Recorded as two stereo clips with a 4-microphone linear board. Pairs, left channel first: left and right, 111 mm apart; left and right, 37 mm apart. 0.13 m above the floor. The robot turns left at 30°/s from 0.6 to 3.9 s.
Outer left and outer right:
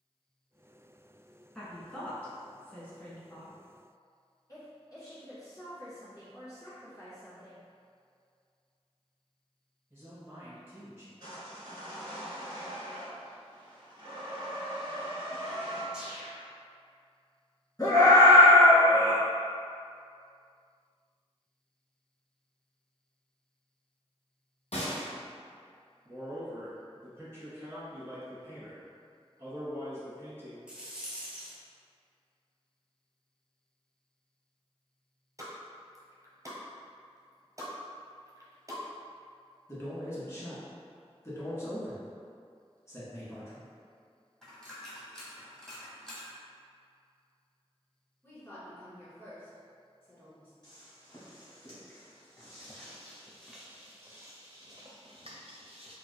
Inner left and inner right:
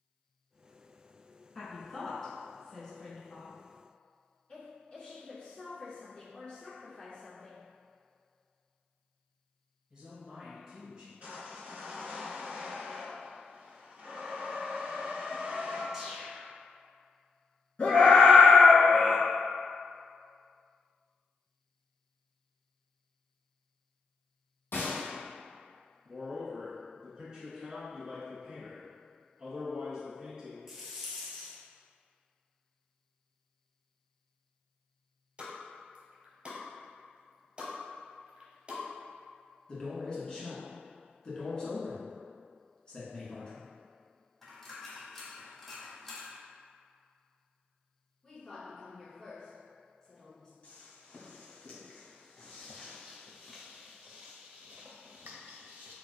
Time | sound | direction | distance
1.6 | a woman speaking | 5° left (ahead or behind) | 1.1 m
4.5 | a woman speaking | 35° left (ahead or behind) | 1.7 m
9.9 | a man speaking | 20° right (ahead or behind) | 1.4 m
11.2 | sawing | 40° right (ahead or behind) | 1.4 m
15.9 | a whoosh | 5° right (ahead or behind) | 1.9 m
17.8 | a scream | 35° left (ahead or behind) | 1.7 m
24.7 | a gunshot | 80° left | 0.9 m
26.1 | a man speaking | 25° right (ahead or behind) | 1.3 m
30.7 | a rattle | 10° right (ahead or behind) | 0.8 m
35.4 | a pop | 30° right (ahead or behind) | 0.9 m
39.7 | a man speaking | 25° left (ahead or behind) | 1.2 m
44.4 | a dropped coin | 5° left (ahead or behind) | 1.0 m
48.2 | a woman speaking | 20° left (ahead or behind) | 1.6 m
50.6 | footsteps | 40° left (ahead or behind) | 2.0 m